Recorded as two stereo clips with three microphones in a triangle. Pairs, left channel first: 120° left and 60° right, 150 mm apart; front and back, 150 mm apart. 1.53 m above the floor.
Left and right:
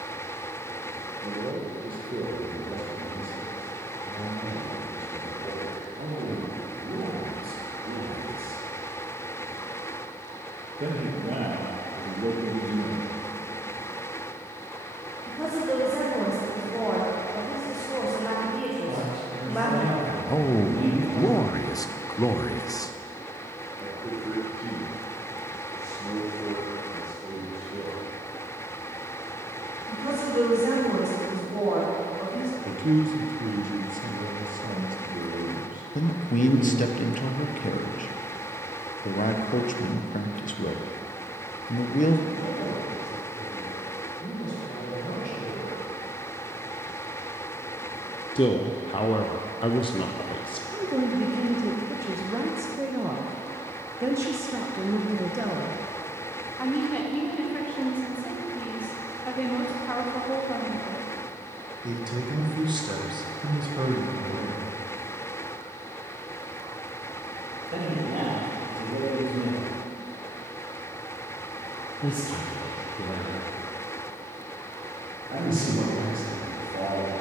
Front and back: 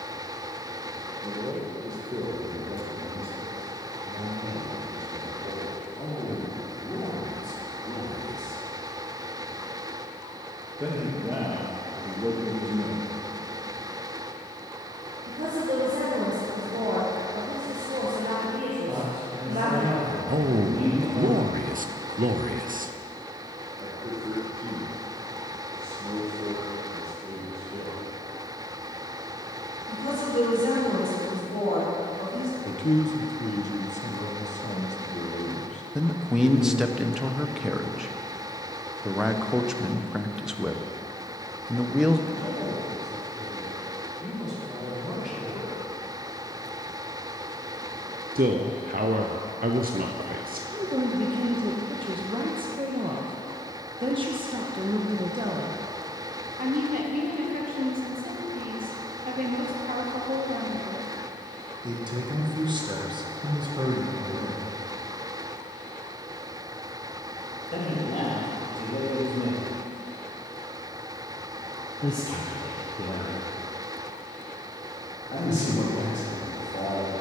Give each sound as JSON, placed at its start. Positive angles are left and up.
{"t": 1.2, "sound": "a man speaking", "azimuth_deg": -100, "distance_m": 1.7}
{"t": 6.0, "sound": "a man speaking", "azimuth_deg": -65, "distance_m": 2.5}
{"t": 10.8, "sound": "a man speaking", "azimuth_deg": -105, "distance_m": 1.3}
{"t": 15.3, "sound": "a woman speaking", "azimuth_deg": -150, "distance_m": 1.6}
{"t": 18.9, "sound": "a man speaking", "azimuth_deg": -115, "distance_m": 2.5}
{"t": 20.3, "sound": "a man speaking", "azimuth_deg": -175, "distance_m": 0.6}
{"t": 23.8, "sound": "a man speaking", "azimuth_deg": -130, "distance_m": 1.7}
{"t": 29.9, "sound": "a woman speaking", "azimuth_deg": -15, "distance_m": 3.5}
{"t": 32.6, "sound": "a man speaking", "azimuth_deg": -35, "distance_m": 1.1}
{"t": 36.0, "sound": "a man speaking", "azimuth_deg": 95, "distance_m": 0.8}
{"t": 42.3, "sound": "a man speaking", "azimuth_deg": 95, "distance_m": 3.5}
{"t": 48.4, "sound": "a man speaking", "azimuth_deg": 175, "distance_m": 0.6}
{"t": 50.7, "sound": "a woman speaking", "azimuth_deg": -130, "distance_m": 0.9}
{"t": 56.6, "sound": "a woman speaking", "azimuth_deg": -160, "distance_m": 2.0}
{"t": 61.8, "sound": "a man speaking", "azimuth_deg": -120, "distance_m": 1.5}
{"t": 67.7, "sound": "a man speaking", "azimuth_deg": -35, "distance_m": 3.0}
{"t": 72.0, "sound": "a man speaking", "azimuth_deg": 65, "distance_m": 1.2}
{"t": 75.3, "sound": "a man speaking", "azimuth_deg": -35, "distance_m": 3.5}